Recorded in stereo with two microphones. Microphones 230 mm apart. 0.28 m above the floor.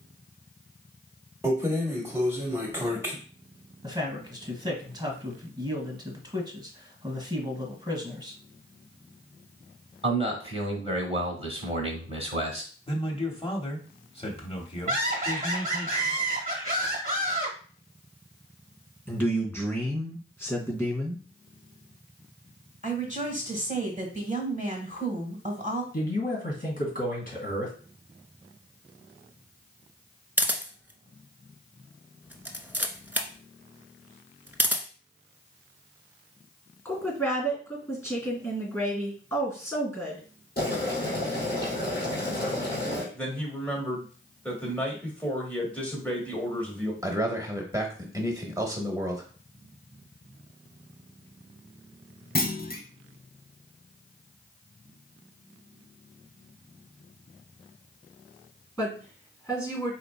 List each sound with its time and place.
1.4 s keys jangling: 10° right (ahead or behind), 0.9 m
3.8 s a man speaking: 15° right (ahead or behind), 1.4 m
10.0 s a man speaking: 25° right (ahead or behind), 1.1 m
12.9 s a man speaking: 25° left (ahead or behind), 1.0 m
14.9 s laughter: 35° right (ahead or behind), 1.2 m
19.1 s a man speaking: 10° left (ahead or behind), 2.5 m
22.8 s a woman speaking: 35° right (ahead or behind), 1.2 m
25.9 s a man speaking: 40° left (ahead or behind), 2.5 m
30.4 s a camera shutter: 10° right (ahead or behind), 0.7 m
36.9 s a woman speaking: 10° left (ahead or behind), 3 m
40.6 s boiling: 40° left (ahead or behind), 3 m
43.1 s a man speaking: 5° left (ahead or behind), 1.3 m
47.0 s a man speaking: 15° right (ahead or behind), 1.0 m
52.4 s a clunk: 40° left (ahead or behind), 0.6 m
58.8 s a woman speaking: 15° left (ahead or behind), 3 m